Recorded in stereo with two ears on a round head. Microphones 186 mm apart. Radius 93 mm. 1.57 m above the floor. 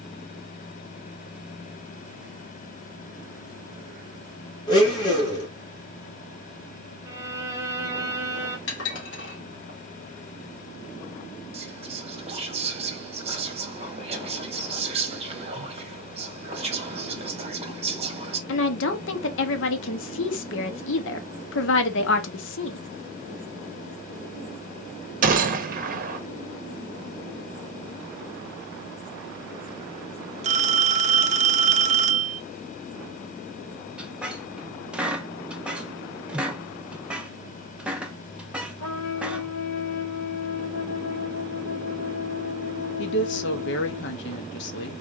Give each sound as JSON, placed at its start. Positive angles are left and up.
{"t": 4.7, "sound": "a blender", "side_deg": 20, "distance_m": 2.5}
{"t": 7.0, "sound": "a violin", "side_deg": -15, "distance_m": 2.0}
{"t": 8.7, "sound": "dishes clattering", "side_deg": 60, "distance_m": 2.5}
{"t": 11.5, "sound": "whispering", "side_deg": -30, "distance_m": 1.6}
{"t": 18.5, "sound": "a woman speaking", "side_deg": 65, "distance_m": 1.1}
{"t": 25.2, "sound": "a gunshot", "side_deg": -40, "distance_m": 0.8}
{"t": 30.4, "sound": "a phone ringing", "side_deg": -35, "distance_m": 0.6}
{"t": 34.0, "sound": "a squeak", "side_deg": -5, "distance_m": 0.7}
{"t": 38.8, "sound": "a trumpet", "side_deg": 75, "distance_m": 2.5}
{"t": 43.0, "sound": "a woman speaking", "side_deg": 60, "distance_m": 1.1}